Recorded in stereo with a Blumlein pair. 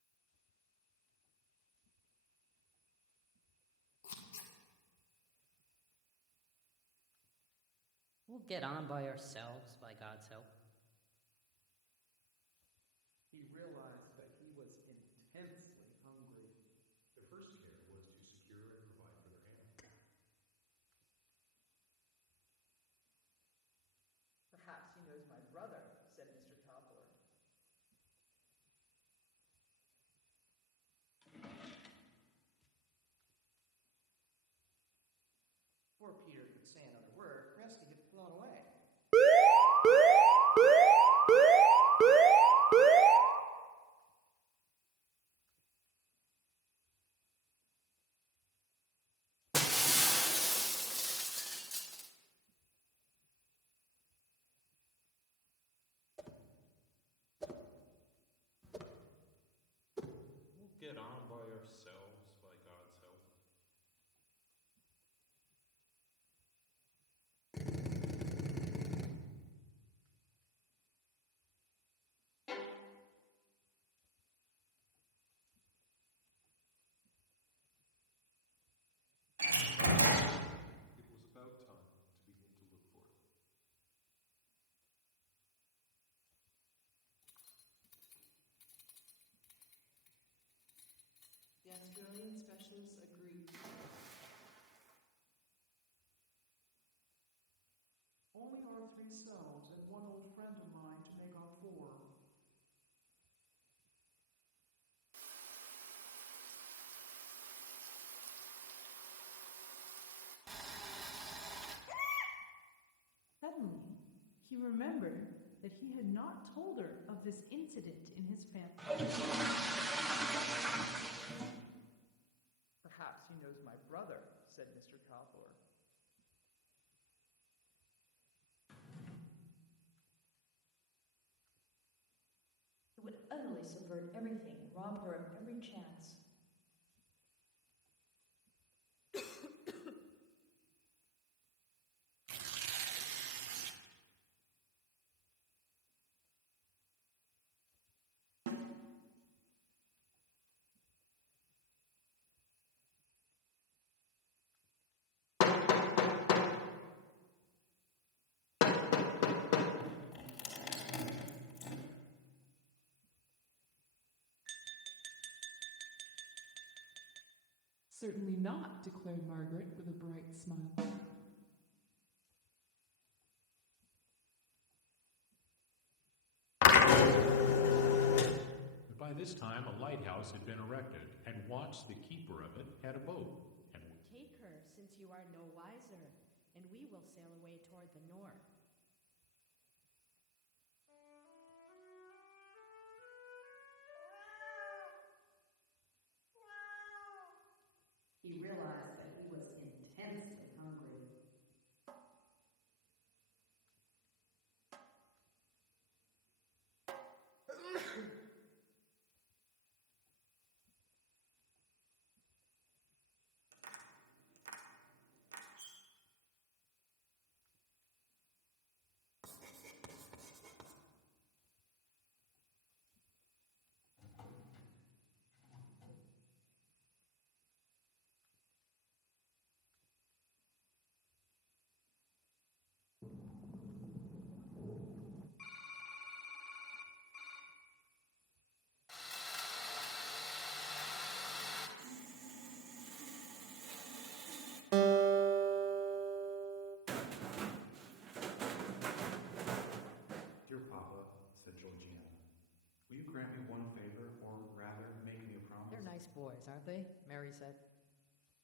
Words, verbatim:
We'll get on by ourselves by God's help. He realized that he was intensely hungry. The first care was to secure and provide for their animals. Perhaps he knows my brother, said Mister Toppler. Before Peter could say another word, Rusty had flown away. We'll get on by ourselves by God's help. The Australian specialists agreed. Only our three selves and one old friend of mine to make our four. Suddenly, he remembered that he had not told her of this incident in his family. Perhaps he knows my brother, said Mister Toppler. It would utterly subvert everything, rob her of every chance. Certainly not, declared Margaret with a bright smile. By this time, a lighthouse had been erected, and Watts, the keeper of it, had a boat. And take her, since you are no wiser, and we will sail away toward the north. He realized that he was intensely hungry. Grant me one favor, or rather, make me a promise. They're nice boys, aren't they? Mary said.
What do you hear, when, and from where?
4.0 s scissors: 65° left, 1.2 m
8.3 s a man speaking: 15° right, 0.9 m
13.3 s a woman speaking: 65° right, 1.0 m
17.2 s a man speaking: 55° right, 2 m
19.8 s keys jangling: 30° left, 2 m
24.5 s a woman speaking: 20° left, 2 m
31.2 s a drawer: 10° left, 1.1 m
36.0 s a man speaking: 55° right, 1.3 m
39.1 s an alarm: 25° right, 0.6 m
49.5 s breaking glass: 5° right, 1.2 m
56.2 s a whoosh: 5° right, 1.3 m
60.5 s a man speaking: 10° left, 2 m
67.5 s a drill: 10° left, 1.1 m
72.5 s a violin: 15° left, 2.0 m
79.4 s a door slam: 70° right, 2.5 m
81.0 s a man speaking: 15° left, 2.5 m
87.2 s keys jangling: 30° left, 2.5 m
91.6 s a woman speaking: 30° left, 2.5 m
93.5 s a splash: 25° right, 1.3 m
98.3 s a woman speaking: 65° right, 1.1 m
105.1 s frying: 60° right, 0.8 m
110.5 s boiling: 20° right, 1.3 m
111.9 s a baby crying: 45° left, 1.2 m
113.4 s a woman speaking: 55° left, 0.7 m
118.8 s a toilet flushing: 10° right, 1.0 m
122.8 s a woman speaking: 60° left, 0.6 m
128.7 s a drawer: 20° left, 1.1 m
133.0 s a woman speaking: 30° left, 2.5 m
139.1 s a cough: 20° left, 1.0 m
142.3 s tearing paper: 45° right, 0.8 m
148.5 s a snare drum: 55° right, 1.2 m
155.4 s hammering: 50° left, 1.3 m
159.8 s dripping: 30° left, 2.5 m
164.5 s tapping: 30° right, 0.8 m
167.9 s a woman speaking: 5° right, 1.0 m
170.8 s a snare drum: 25° right, 1.4 m
176.6 s a drill: 50° left, 1.0 m
178.9 s a man speaking: 40° left, 1.1 m
184.0 s a woman speaking: 10° right, 1.0 m
190.9 s a flute: 50° left, 1.3 m
193.9 s a cat meowing: 30° left, 2.5 m
198.2 s a woman speaking: 60° right, 2.5 m
201.9 s a cupboard door: 35° right, 0.6 m
207.5 s a sneeze: 30° right, 1.2 m
213.5 s tapping: 65° right, 1.2 m
215.6 s cutlery clinking: 55° right, 2 m
219.2 s writing: 25° right, 1.8 m
224.0 s a drawer: 30° left, 2.5 m
233.0 s breathing: 5° left, 0.6 m
235.4 s typing on a keyboard: 25° left, 2 m
238.9 s sawing: 5° left, 2 m
241.8 s sawing: 35° right, 1.2 m
244.7 s a guitar: 40° right, 0.7 m
246.9 s a rattle: 30° right, 0.7 m
250.5 s a man speaking: 65° left, 1.6 m
255.7 s a man speaking: 40° left, 0.7 m